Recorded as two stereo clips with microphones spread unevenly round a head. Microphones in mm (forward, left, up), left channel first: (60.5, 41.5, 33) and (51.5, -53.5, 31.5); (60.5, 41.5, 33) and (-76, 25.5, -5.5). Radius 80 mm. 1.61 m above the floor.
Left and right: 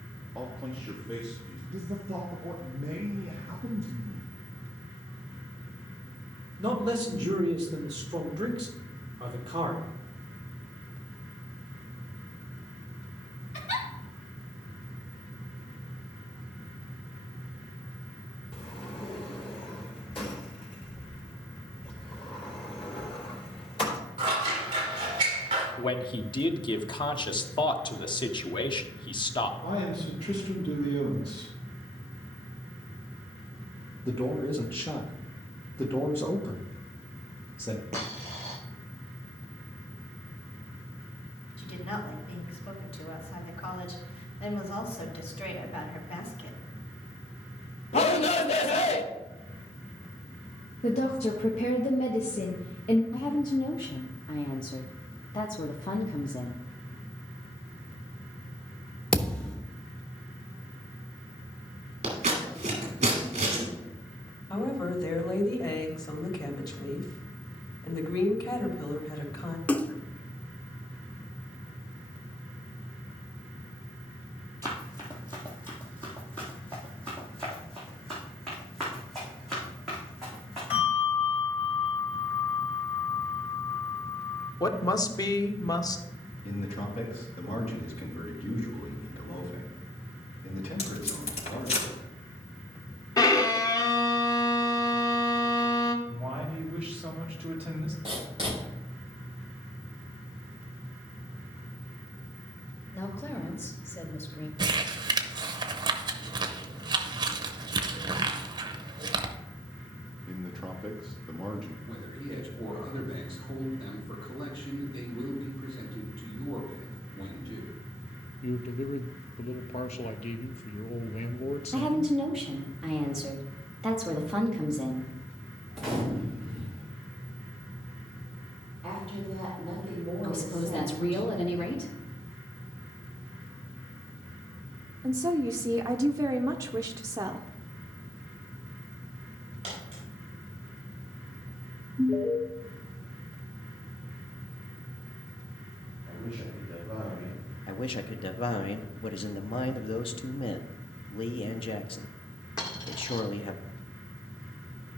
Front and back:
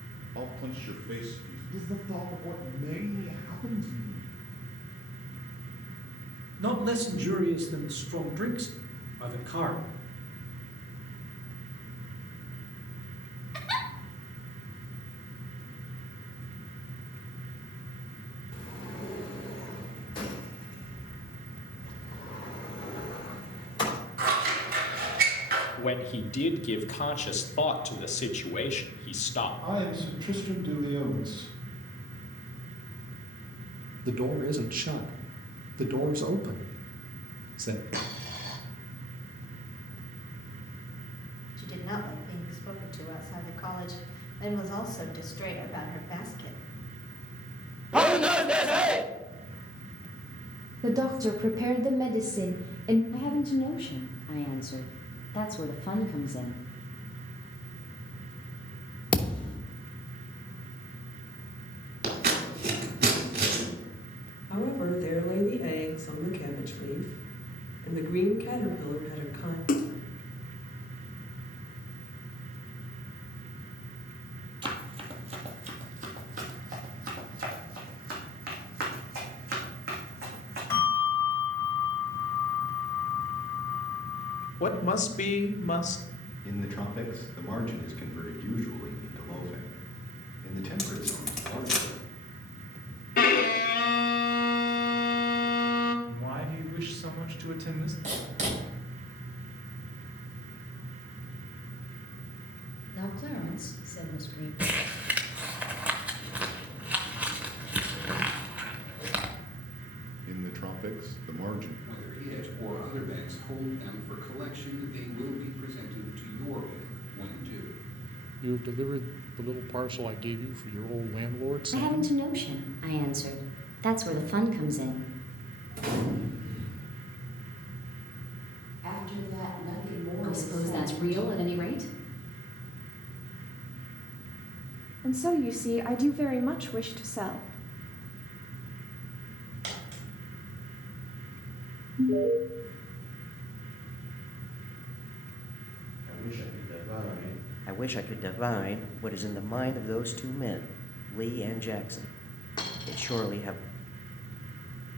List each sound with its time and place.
0.3 s a man speaking: 175° left, 0.7 m; by 1.6 s 175° right, 1.7 m
1.7 s a man speaking: 115° right, 1.4 m
6.6 s a man speaking: 160° right, 1.7 m
13.5 s a giggle: 90° left, 1.9 m
18.5 s a sliding door: 60° left, 3 m
24.2 s scissors: 150° right, 1.7 m
25.8 s a man speaking: 45° left, 1.0 m
29.6 s a man speaking: 125° left, 3 m
34.0 s a man speaking: 160° left, 1.2 m
37.9 s a dropped coin: 140° right, 4.5 m
41.6 s a woman speaking: 70° left, 2.5 m
47.9 s a shout: 105° left, 0.8 m
50.8 s a woman speaking: 120° left, 0.9 m
53.1 s a woman speaking: 50° left, 0.8 m
59.1 s a thud: 15° left, 0.9 m
62.0 s scissors: 135° right, 2 m
64.5 s a woman speaking: 35° left, 2.5 m
69.7 s a splash: 10° left, 0.6 m
74.6 s running footsteps: 135° left, 1.8 m; by 80.6 s 175° left, 4.5 m
80.7 s a bell: 75° left, 3 m
84.6 s a woman speaking: 35° left, 1.0 m
86.4 s a man speaking: 85° left, 3 m
90.8 s tape being pulled: 85° left, 3.5 m
93.2 s a violin: 30° left, 1.0 m
96.0 s a man speaking: 175° right, 1.7 m
98.0 s writing: 150° left, 3.5 m
102.9 s a woman speaking: 25° left, 2.5 m
104.6 s crumpling: 80° right, 0.7 m
110.3 s a man speaking: 175° left, 0.7 m
111.9 s a man speaking: 150° left, 3 m
118.4 s a man speaking: 125° left, 0.5 m
121.7 s a woman speaking: straight behind, 1.2 m
125.7 s a gunshot: 175° left, 1.6 m
128.8 s a woman speaking: 170° left, 3.5 m
130.2 s a woman speaking: 75° left, 2 m
135.0 s a woman speaking: 70° right, 0.5 m
139.6 s a dropped coin: 150° right, 3.5 m
142.0 s an alarm: 175° right, 0.8 m
146.1 s a man speaking: straight behind, 1.8 m
147.7 s a man speaking: 70° left, 0.7 m
152.6 s a dropped coin: 50° left, 1.9 m